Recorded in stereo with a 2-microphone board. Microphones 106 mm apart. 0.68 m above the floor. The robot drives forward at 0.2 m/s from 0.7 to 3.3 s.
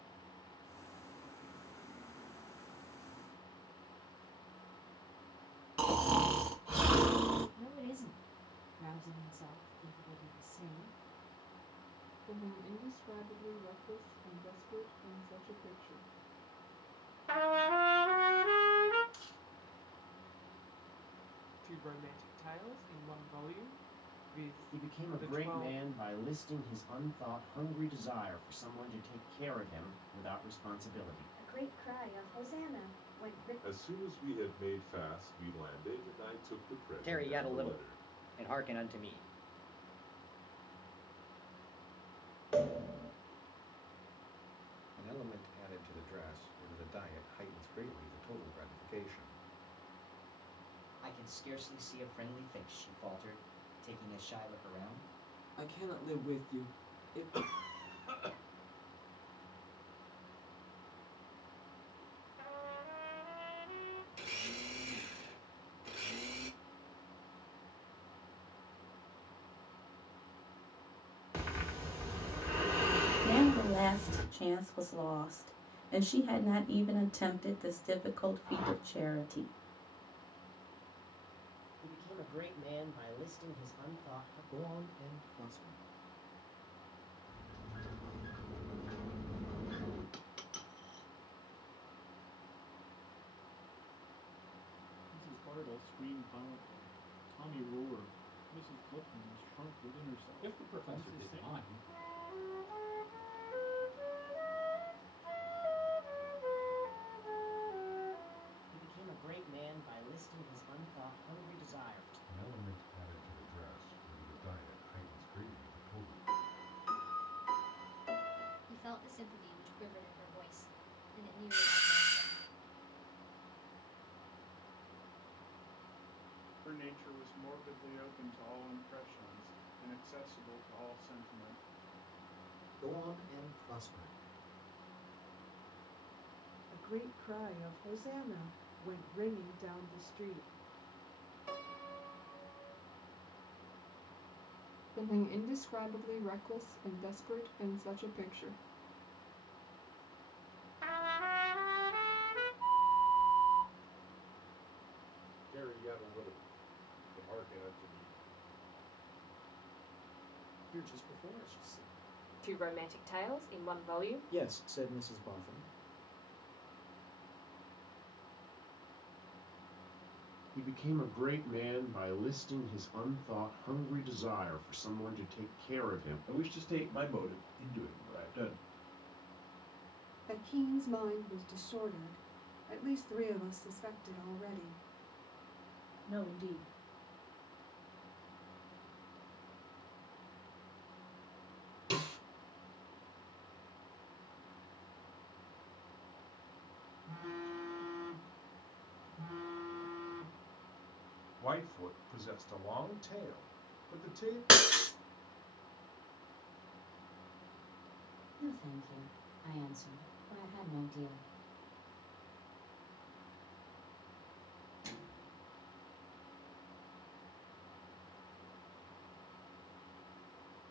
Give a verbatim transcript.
No, it isn't. Rousing himself into what he was saying. From an indescribably reckless and desperate in such a picture. Two romantic tales in one volume. With he became a great twelve... man by listing his unthought, hungry desire for someone to take care of him without responsibility. A great cry of Hosanna went Rick. As soon as we had made fast, we landed, and I took the present. Tarry yet a little, letter. And hearken unto me. An element added to the dress or to the diet heightens greatly the total gratification. I can scarcely see a friendly face, she faltered, taking a shy look around. I cannot live with you. If... Now the last chance was lost, and she had not even attempted this difficult feat of charity. He became a great man by listing his unthought. Go on and prosper. Missus Bartle screamed violently. Tommy roared. Missus Clifton shrunk within herself. If the professor didn't mind. He became a great man by listing his unthought, hungry desire. An element added to the dress or to the diet heightens greatly the total. He felt the sympathy which quivered in her voice, and it nearly unnerved him. Her nature was morbidly open to all impressions, and accessible to all sentiment. Go on and prosper. A great cry of Hosanna went ringing down the street. Something indescribably reckless and desperate in such a picture. Tarry yet a little, and hearken unto me. You're just before us, you see. Two romantic tales in one volume? Yes, said Missus Boffin. He became a great man by listing his unthought, hungry desire for someone to take care of him. I wish to state my motive in doing what I have done. That Keene's mind was disordered, at least three of us suspected already. No, indeed. Whitefoot possessed a long tail, but the tail... No, thank you, I answered, for I had no deer.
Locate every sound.
5.8 s snoring: 25° right (ahead or behind), 0.8 m
7.6 s a woman speaking: 15° right (ahead or behind), 0.6 m
12.3 s a woman speaking: 25° right (ahead or behind), 1.2 m
17.3 s a trumpet: 35° right (ahead or behind), 1.7 m
19.1 s chewing: 50° right (ahead or behind), 1.7 m
21.6 s a woman speaking: 30° right (ahead or behind), 0.5 m
24.7 s a man speaking: 45° right (ahead or behind), 1.6 m
31.4 s a woman speaking: 55° right (ahead or behind), 1.7 m
33.6 s a man speaking: 30° right (ahead or behind), 2.0 m
37.0 s a man speaking: 15° left (ahead or behind), 0.5 m
42.5 s a pop: 10° left (ahead or behind), 0.7 m
45.0 s a man speaking: 35° right (ahead or behind), 0.9 m
51.0 s a man speaking: 35° right (ahead or behind), 1.3 m
55.6 s a man speaking: 35° left (ahead or behind), 0.6 m
57.3 s a cough: 30° right (ahead or behind), 2 m
62.4 s a trumpet: 85° right, 1.1 m
64.1 s a blender: 65° right (ahead or behind), 0.9 m
71.3 s breathing: 25° right (ahead or behind), 1.5 m
73.2 s a woman speaking: 20° left (ahead or behind), 0.9 m
78.5 s a whoosh: 55° right (ahead or behind), 1.4 m
81.8 s a man speaking: 45° right (ahead or behind), 1.3 m
84.5 s a man speaking: 30° right (ahead or behind), 0.5 m
87.3 s a sliding door: 5° left (ahead or behind), 1.4 m
90.1 s a dropped coin: 10° right (ahead or behind), 1.2 m
95.1 s a man speaking: 15° left (ahead or behind), 0.6 m
100.4 s a man speaking: 45° right (ahead or behind), 0.9 m
101.9 s a flute: 35° right (ahead or behind), 1.5 m
108.7 s a man speaking: 65° right (ahead or behind), 1.2 m
112.3 s a man speaking: 40° right (ahead or behind), 2.5 m
116.3 s a piano: centre (ahead or behind), 0.5 m
118.7 s a woman speaking: 5° right (ahead or behind), 2.0 m
121.5 s a doorbell: 20° left (ahead or behind), 1.1 m
126.6 s a man speaking: 10° left (ahead or behind), 0.9 m
132.8 s a man speaking: 45° right (ahead or behind), 1.9 m
136.7 s a woman speaking: 45° right (ahead or behind), 0.6 m
141.5 s a piano: 20° right (ahead or behind), 1.4 m
145.0 s a woman speaking: 25° left (ahead or behind), 0.8 m
150.8 s a trumpet: 35° right (ahead or behind), 0.6 m
152.6 s a flute: 20° right (ahead or behind), 2.5 m
155.5 s a man speaking: 15° right (ahead or behind), 1.3 m
160.7 s a man speaking: 5° right (ahead or behind), 1.2 m
162.4 s a woman speaking: 25° left (ahead or behind), 0.8 m
164.3 s a man speaking: 25° left (ahead or behind), 0.7 m
170.6 s a man speaking: 40° right (ahead or behind), 0.8 m
176.3 s a man speaking: 50° right (ahead or behind), 0.9 m
180.3 s a woman speaking: 10° right (ahead or behind), 1.2 m
186.0 s a woman speaking: 40° right (ahead or behind), 2.5 m
191.9 s a snare drum: 45° right (ahead or behind), 2.5 m
197.1 s a phone buzzing: 35° right (ahead or behind), 1.1 m
201.4 s a man speaking: 40° left (ahead or behind), 0.9 m
204.5 s breaking glass: 10° right (ahead or behind), 0.9 m
208.4 s a woman speaking: 55° right (ahead or behind), 1.5 m
214.8 s a microwave: 35° right (ahead or behind), 0.8 m